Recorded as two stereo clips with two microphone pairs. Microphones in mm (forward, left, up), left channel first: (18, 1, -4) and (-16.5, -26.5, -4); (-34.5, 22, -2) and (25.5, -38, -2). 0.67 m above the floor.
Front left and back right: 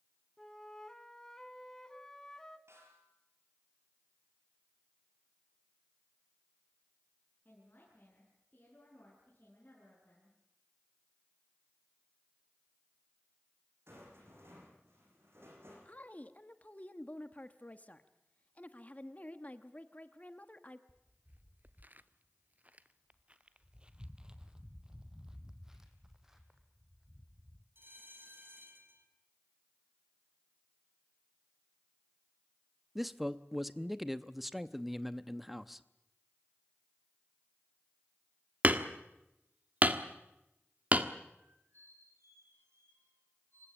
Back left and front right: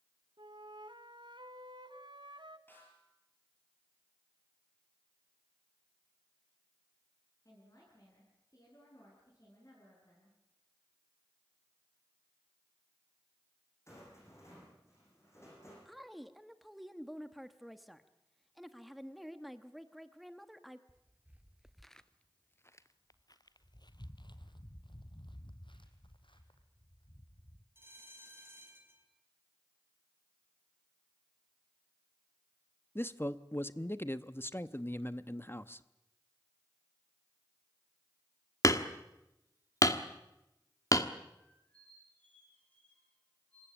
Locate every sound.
0.4 s a flute: 40° right, 1.1 m
2.7 s a snare drum: 160° right, 7.5 m
7.5 s a woman speaking: 85° left, 6.5 m
13.9 s a rattle: 165° right, 9 m
15.8 s a woman speaking: 45° left, 1.1 m
20.9 s footsteps: 95° right, 0.9 m; by 27.6 s 135° left, 3 m
27.8 s a bell: 105° right, 5 m
33.0 s a man speaking: 140° left, 0.7 m
38.6 s hammering: 175° left, 1.3 m
41.4 s a squeak: 150° right, 6.5 m